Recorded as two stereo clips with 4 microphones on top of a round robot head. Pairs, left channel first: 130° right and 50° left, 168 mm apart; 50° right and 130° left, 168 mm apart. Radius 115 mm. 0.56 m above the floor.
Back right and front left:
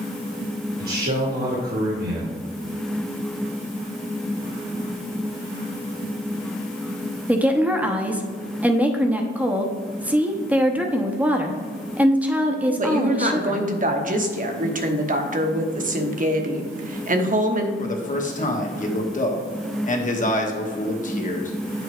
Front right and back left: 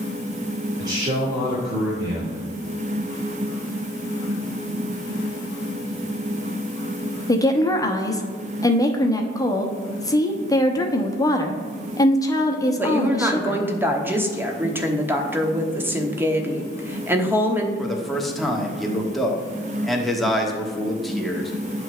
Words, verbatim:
and shall not occur again. They get in her eyes and make her neck cold. See, they are dripping with water, and the child is all in sugar. But you're not going to die just yet, returned the doctor with assumed gaiety. And Holman... For the first time, he looked up, and his eyes were full of tears.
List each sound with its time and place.
0.8 s a man speaking: 65° left, 2 m
7.3 s a woman speaking: 20° right, 1.0 m
12.8 s a woman speaking: 55° left, 1.1 m
17.8 s a man speaking: 140° right, 1.3 m